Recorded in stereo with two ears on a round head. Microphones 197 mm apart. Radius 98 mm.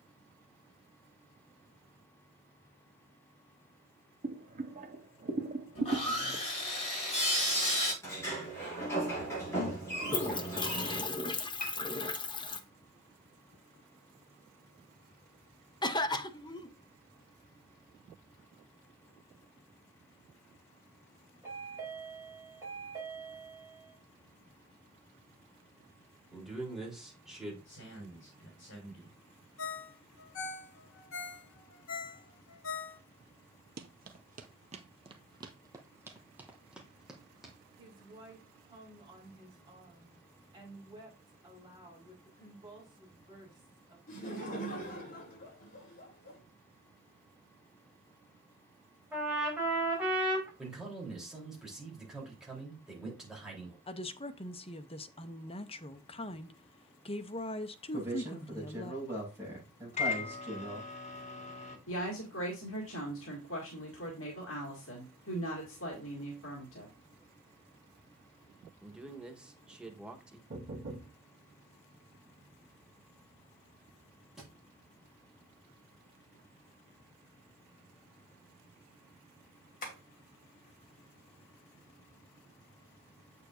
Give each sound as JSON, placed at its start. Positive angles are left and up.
{"t": 4.2, "sound": "boiling", "side_deg": -35, "distance_m": 0.8}
{"t": 5.8, "sound": "sawing", "side_deg": 30, "distance_m": 5.5}
{"t": 8.0, "sound": "a sliding door", "side_deg": 15, "distance_m": 6.0}
{"t": 10.1, "sound": "a toilet flushing", "side_deg": 20, "distance_m": 0.9}
{"t": 11.6, "sound": "a piano", "side_deg": 35, "distance_m": 2.0}
{"t": 15.8, "sound": "a cough", "side_deg": 20, "distance_m": 0.7}
{"t": 21.4, "sound": "a chime", "side_deg": -15, "distance_m": 5.5}
{"t": 26.3, "sound": "a man speaking", "side_deg": 0, "distance_m": 3.5}
{"t": 27.6, "sound": "a man speaking", "side_deg": 55, "distance_m": 4.5}
{"t": 29.6, "sound": "a ringtone", "side_deg": 65, "distance_m": 1.3}
{"t": 33.8, "sound": "running footsteps", "side_deg": -45, "distance_m": 1.2}
{"t": 37.8, "sound": "a woman speaking", "side_deg": -25, "distance_m": 6.0}
{"t": 44.1, "sound": "laughter", "side_deg": 40, "distance_m": 3.5}
{"t": 49.1, "sound": "a trumpet", "side_deg": -5, "distance_m": 3.5}
{"t": 50.6, "sound": "a man speaking", "side_deg": -5, "distance_m": 3.5}
{"t": 53.9, "sound": "a woman speaking", "side_deg": 25, "distance_m": 0.6}
{"t": 57.9, "sound": "a man speaking", "side_deg": -10, "distance_m": 6.0}
{"t": 60.0, "sound": "a microwave", "side_deg": 30, "distance_m": 1.6}
{"t": 61.9, "sound": "a woman speaking", "side_deg": 65, "distance_m": 2.0}
{"t": 68.8, "sound": "a man speaking", "side_deg": -5, "distance_m": 0.9}
{"t": 70.5, "sound": "knocking", "side_deg": -40, "distance_m": 1.2}
{"t": 74.4, "sound": "a thud", "side_deg": 0, "distance_m": 5.5}
{"t": 79.8, "sound": "tapping", "side_deg": 40, "distance_m": 2.5}